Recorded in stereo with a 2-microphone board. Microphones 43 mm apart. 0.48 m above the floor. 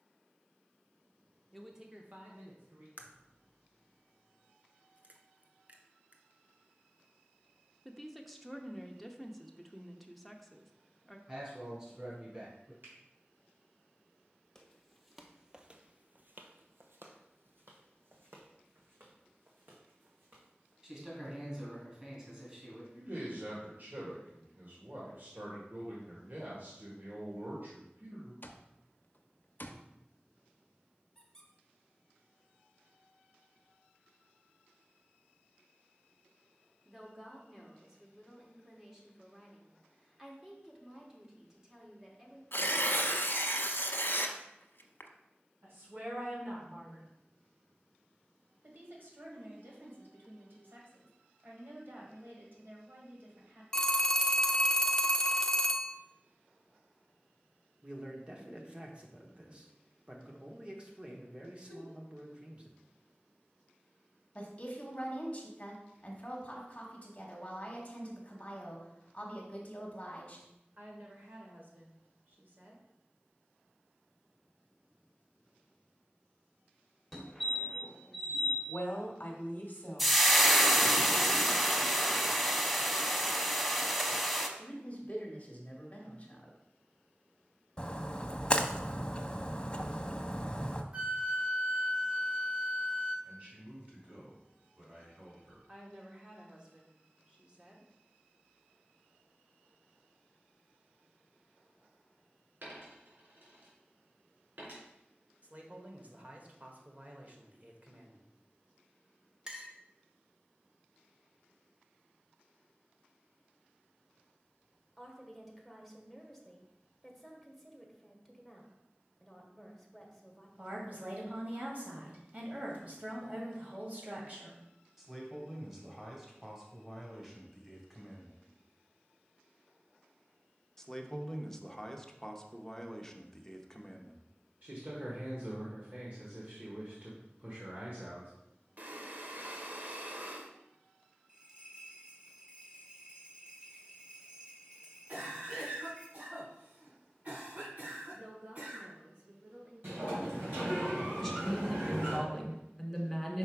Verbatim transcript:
It would take her five minutes to read. But these extraordinary differences between the two sexes are... Passwords drive me back. She stuck her hands over her face as if she would... A few days after Chebok and his wife started building their nest in the old orchard, Peter... Though God knows with little inclination for writing, I think it my duty to tell you that everything... I swear I am not, Margaret. But these extraordinary differences between the two sexes are no doubt related to their widely different habits. We learned definite facts about this, but could only explain a very small number of dreams. But if you'll run in, Chica, and throw a pot of coffee together while I attend to the caballo, I'll be a good deal obliged. I have never had a husband, she said. Well, I believe so. Even his bitterness has never been on child. And she moved to go, but I held her. I've never had a husband, she said. Slaveholding is the highest possible violation of the Eighth Commandment. Arthur began to cry so nervously that some considerate friend took him out, and Aunt Mirth wept so violently. Bark was laid upon the outside, and earth was thrown over the whole structure. Slaveholding is the highest possible violation of the Eighth Commandment. Slaveholding is the highest possible violation of the Eighth Commandment. She stuck her hands over her face as if she wished to push her eyes out.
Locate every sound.
1.5 s a man speaking: 5° left (ahead or behind), 0.8 m; by 2.9 s 65° right (ahead or behind), 1.8 m
3.0 s a crack: 40° right (ahead or behind), 0.7 m
7.8 s a woman speaking: centre (ahead or behind), 0.7 m
11.3 s a man speaking: 10° right (ahead or behind), 2.5 m
12.8 s a finger snap: 60° right (ahead or behind), 3 m
14.6 s footsteps: 10° left (ahead or behind), 1.0 m; by 20.7 s 55° right (ahead or behind), 3 m
20.8 s a man speaking: 20° right (ahead or behind), 3 m
22.9 s a man speaking: 50° right (ahead or behind), 1.7 m
28.4 s an alarm clock: 50° left (ahead or behind), 0.6 m
31.1 s a squeak: 15° left (ahead or behind), 1.1 m
36.9 s a woman speaking: 15° right (ahead or behind), 1.4 m
42.5 s tearing paper: 65° left (ahead or behind), 0.7 m
45.6 s a woman speaking: 65° right (ahead or behind), 4 m
48.6 s a woman speaking: 60° right (ahead or behind), 2.0 m
53.7 s a phone ringing: 10° left (ahead or behind), 0.5 m
57.8 s a man speaking: 30° right (ahead or behind), 1.1 m
61.7 s a giggle: 55° right (ahead or behind), 3.5 m
64.3 s a woman speaking: 25° left (ahead or behind), 1.4 m
70.8 s a woman speaking: 55° right (ahead or behind), 1.8 m
77.1 s a fire alarm: 5° right (ahead or behind), 2 m
78.7 s a woman speaking: 40° left (ahead or behind), 1.5 m
80.0 s frying: centre (ahead or behind), 0.7 m
84.6 s a man speaking: 35° left (ahead or behind), 1.3 m
87.8 s a splash: 25° left (ahead or behind), 0.6 m
90.9 s a flute: 30° right (ahead or behind), 1.3 m
93.2 s a man speaking: 45° right (ahead or behind), 3.5 m
95.7 s a woman speaking: 25° right (ahead or behind), 1.4 m
102.6 s a dropped coin: 60° right (ahead or behind), 3 m
105.4 s a man speaking: 40° right (ahead or behind), 1.2 m
109.5 s a clink: 20° right (ahead or behind), 0.9 m
115.0 s a woman speaking: centre (ahead or behind), 1.5 m
120.6 s a woman speaking: 40° right (ahead or behind), 2 m
125.0 s a man speaking: 10° right (ahead or behind), 1.9 m
130.8 s a man speaking: 10° left (ahead or behind), 0.7 m
134.6 s a man speaking: 45° right (ahead or behind), 1.3 m
138.8 s breathing: 50° right (ahead or behind), 0.7 m
141.3 s a bell: 25° right (ahead or behind), 2 m
145.1 s a cough: 50° right (ahead or behind), 3.5 m
148.1 s a woman speaking: 65° right (ahead or behind), 3 m
149.8 s a sliding door: 65° right (ahead or behind), 3.5 m
151.2 s a woman speaking: centre (ahead or behind), 1.9 m